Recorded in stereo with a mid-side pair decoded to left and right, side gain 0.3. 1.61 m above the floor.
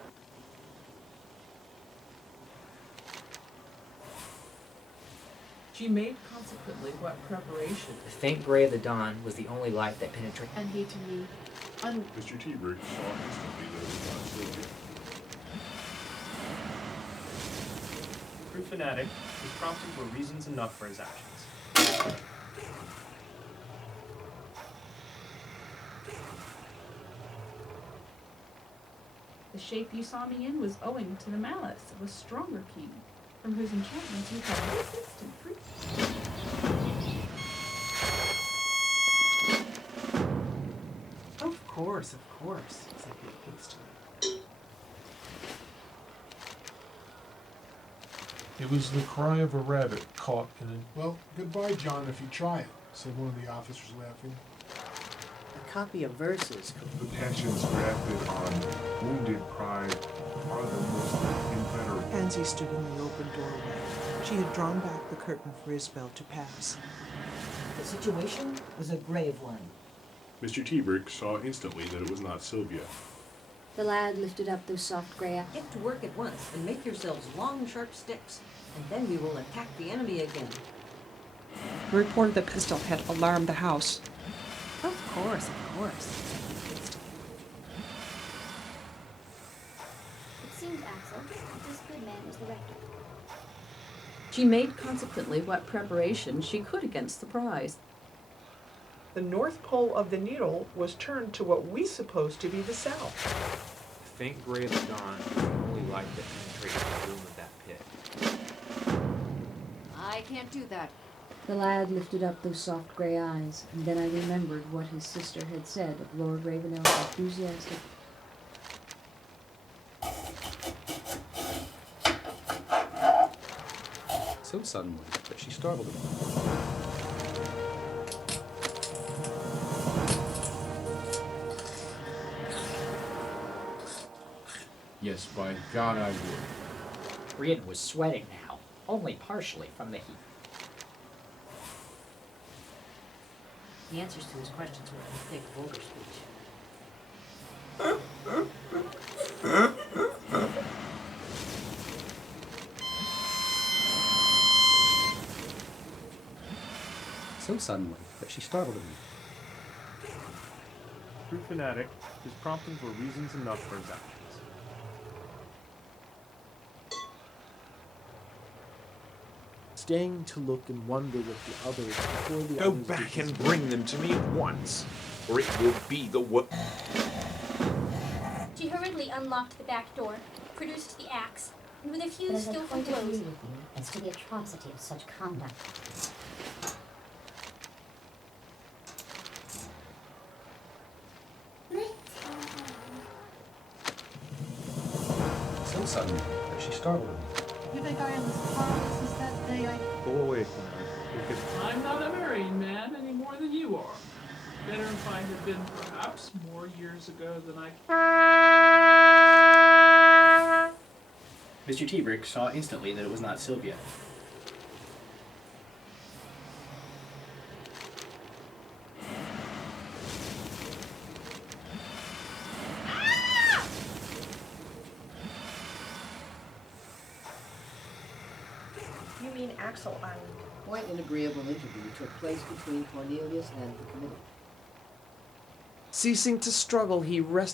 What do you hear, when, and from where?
5.7 s a woman speaking: 25° left, 1.5 m
8.1 s a man speaking: 55° left, 1.2 m
10.6 s a woman speaking: 15° left, 2.5 m
12.1 s a man speaking: 40° left, 1.3 m
18.5 s a man speaking: 20° left, 1.9 m
21.8 s a gunshot: 10° right, 0.9 m
29.5 s a woman speaking: 25° left, 1.6 m
35.6 s a bird: 15° right, 1.7 m
37.4 s a violin: 5° left, 0.6 m
41.4 s a woman speaking: 40° left, 1.9 m
44.2 s a cowbell: 5° right, 1.2 m
48.6 s a man speaking: 45° right, 1.1 m
51.0 s a man speaking: 40° left, 2 m
55.5 s a man speaking: 50° left, 0.7 m
57.0 s a man speaking: 15° left, 2.5 m
62.1 s a woman speaking: 40° right, 0.5 m
67.8 s a man speaking: 25° right, 1.4 m
70.4 s a man speaking: 45° left, 1.0 m
73.8 s a woman speaking: 25° right, 1.0 m
75.5 s a woman speaking: 50° left, 1.8 m
81.9 s a woman speaking: 50° right, 0.5 m
84.8 s a woman speaking: 15° left, 0.6 m
90.4 s a woman speaking: 5° right, 1.3 m
94.3 s a woman speaking: 10° left, 1.0 m
99.2 s a woman speaking: 50° right, 1.0 m
104.0 s a man speaking: 45° right, 0.8 m
109.9 s a woman speaking: 45° left, 0.8 m
111.5 s a woman speaking: 45° right, 0.6 m
116.8 s a clap: 5° right, 1.7 m
120.0 s chopping: 10° left, 3 m
124.4 s a man speaking: 60° left, 0.5 m
128.1 s chewing: 15° left, 1.9 m
135.0 s a man speaking: 10° left, 1.8 m
137.4 s a man speaking: 5° left, 1.0 m
143.9 s a man speaking: 10° left, 2 m
147.8 s laughter: 40° left, 1.5 m
152.8 s a violin: 30° left, 0.9 m
157.4 s a man speaking: 25° left, 0.6 m
161.3 s a man speaking: 35° left, 0.5 m
166.9 s a cowbell: 10° right, 1.8 m
169.8 s a man speaking: 5° left, 0.5 m
172.6 s a man speaking: 25° left, 0.6 m
176.5 s snoring: 55° left, 1.3 m
178.6 s a woman speaking: 10° left, 2.5 m
182.3 s a woman speaking: straight ahead, 1.8 m
185.8 s a cupboard door: 5° right, 0.7 m
191.7 s a child speaking: 35° left, 2 m
195.7 s a man speaking: 10° left, 3 m
197.7 s a man speaking: 5° left, 3 m
200.1 s a man speaking: 10° left, 0.7 m
201.5 s a woman speaking: 30° left, 1.4 m
207.9 s a trumpet: 10° left, 0.8 m
211.7 s a man speaking: 5° left, 2.5 m
222.8 s a scream: 60° left, 1.1 m
229.2 s a woman speaking: 5° left, 2.5 m
230.7 s a man speaking: straight ahead, 2.5 m
235.9 s a woman speaking: 55° left, 0.6 m